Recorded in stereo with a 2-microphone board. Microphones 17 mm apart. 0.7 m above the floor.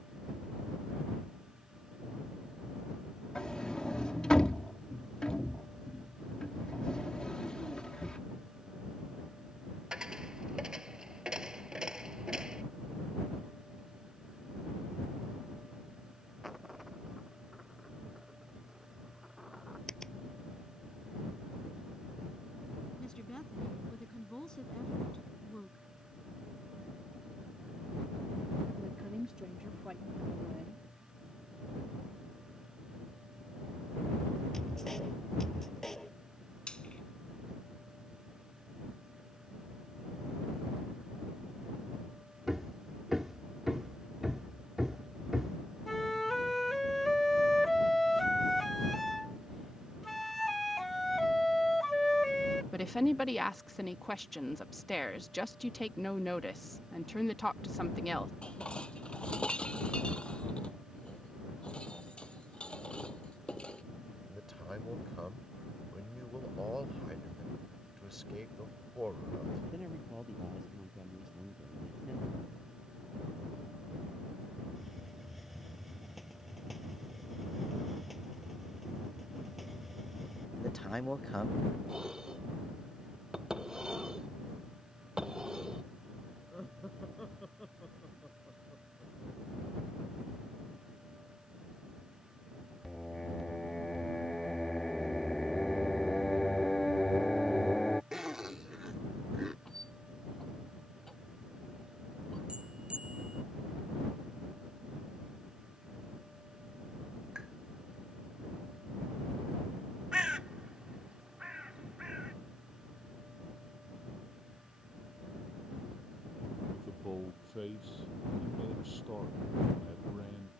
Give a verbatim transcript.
Mister Bethany, with a convulsive effort, woke. The cunning stranger frightened him away. But if anybody asks any questions upstairs, just you take no notice and turn the talk to something else. The time will come when you will all hide in them to escape the horror of it. Then I recalled the eyes of Montgomery's long dead The time will come. Face, he made a start at Rand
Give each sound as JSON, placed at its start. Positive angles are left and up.
{"t": 3.4, "sound": "a sliding door", "side_deg": 55}
{"t": 9.9, "sound": "a dropped coin", "side_deg": -40}
{"t": 16.4, "sound": "a dropped coin", "side_deg": -15}
{"t": 19.9, "sound": "a finger snap", "side_deg": 25}
{"t": 23.0, "sound": "a woman speaking", "side_deg": 50}
{"t": 28.8, "sound": "a woman speaking", "side_deg": -45}
{"t": 34.5, "sound": "a man speaking", "side_deg": 15}
{"t": 36.7, "sound": "frying", "side_deg": 70}
{"t": 42.5, "sound": "hammering", "side_deg": -25}
{"t": 45.9, "sound": "a flute", "side_deg": 0}
{"t": 52.7, "sound": "a woman speaking", "side_deg": 0}
{"t": 58.4, "sound": "dishes clattering", "side_deg": 85}
{"t": 64.3, "sound": "a man speaking", "side_deg": -25}
{"t": 69.7, "sound": "a man speaking", "side_deg": -20}
{"t": 74.8, "sound": "a hiss", "side_deg": 0}
{"t": 80.6, "sound": "a man speaking", "side_deg": 15}
{"t": 81.9, "sound": "dishes clattering", "side_deg": -35}
{"t": 86.5, "sound": "laughter", "side_deg": 25}
{"t": 92.8, "sound": "singing", "side_deg": 10}
{"t": 98.1, "sound": "a zipper", "side_deg": -35}
{"t": 99.7, "sound": "a squeak", "side_deg": 20}
{"t": 102.5, "sound": "a bell", "side_deg": -85}
{"t": 107.3, "sound": "tapping", "side_deg": -50}
{"t": 110.1, "sound": "a bird", "side_deg": -55}
{"t": 116.7, "sound": "a man speaking", "side_deg": -10}